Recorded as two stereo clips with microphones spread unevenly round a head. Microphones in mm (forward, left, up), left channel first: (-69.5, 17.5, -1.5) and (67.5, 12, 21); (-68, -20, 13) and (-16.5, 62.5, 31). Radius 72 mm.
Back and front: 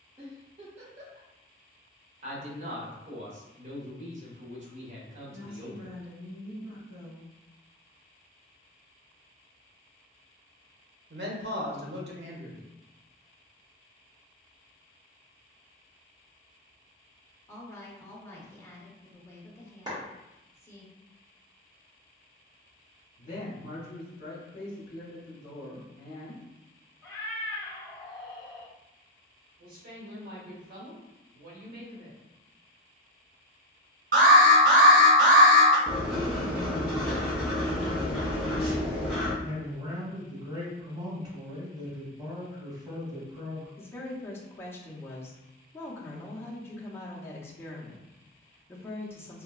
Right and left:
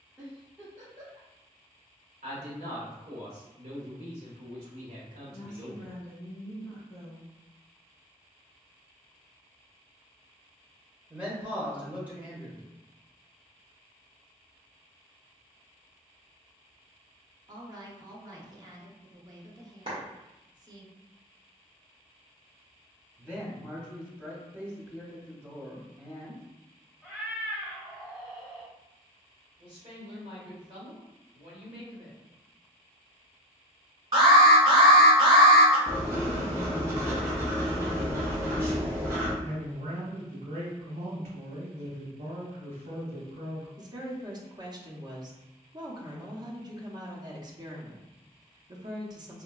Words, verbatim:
I did not, of course, know the reason for which we had come to the open. The men paused and looked at Andrew. "All right, all right," he added with a wave of the hand. "See?" Then Marjorie's bright face appeared at the door, and "Well, Spengler, my good fellow, what do you make of it?" Having rounded the great promontory that embarked her further progress. His very first question was, "Well, Colonel, how did you come out on that experiment?" referring to some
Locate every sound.
0.2 s a giggle: straight ahead, 1.2 m
2.2 s a man speaking: 35° left, 1.1 m
5.3 s a woman speaking: 5° right, 1.8 m
11.1 s a man speaking: 20° right, 0.9 m
17.5 s a woman speaking: 105° left, 0.9 m
19.9 s a clap: 50° left, 1.2 m
23.2 s a man speaking: 150° left, 0.8 m
27.0 s a cat meowing: 110° left, 1.1 m
29.6 s a woman speaking: 15° left, 1.8 m
34.1 s an alarm: straight ahead, 1.5 m
35.9 s writing: 65° left, 0.9 m
39.4 s a man speaking: 60° left, 1.4 m
43.8 s a woman speaking: 100° left, 0.7 m